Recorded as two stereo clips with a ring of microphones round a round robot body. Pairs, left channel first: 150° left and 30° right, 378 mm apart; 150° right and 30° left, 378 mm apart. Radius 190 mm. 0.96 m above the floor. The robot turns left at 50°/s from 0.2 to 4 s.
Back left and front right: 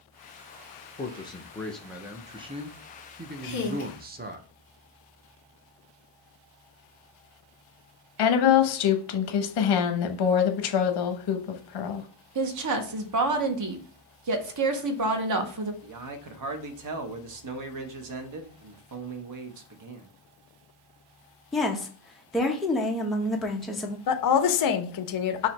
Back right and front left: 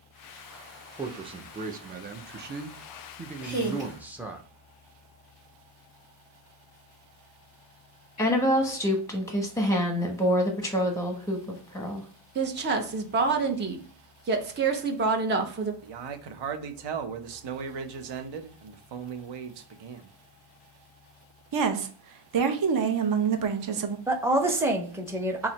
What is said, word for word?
Porthos embraced Madame Touchet, keeping an enormous sigh. Annabel stooped and kissed the hand that bore the betrothal hoop of pearl. His chest is broad and deep, yet scarcely broad enough for the... The eye could hardly tell where the snowy ridges ended and the foaming waves began. Yes, there he lay among the branches of... But all the same, he continued, I,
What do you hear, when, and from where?
1.0 s a man speaking: 100° left, 0.6 m; by 4.4 s 50° right, 0.6 m
3.4 s a woman speaking: 120° left, 2.5 m; by 3.9 s 95° left, 2.5 m
8.2 s a woman speaking: 130° left, 1.0 m
12.3 s a woman speaking: 20° right, 0.8 m
15.8 s a man speaking: 10° left, 0.9 m
21.5 s a woman speaking: 60° left, 0.9 m
24.1 s a woman speaking: 115° left, 0.8 m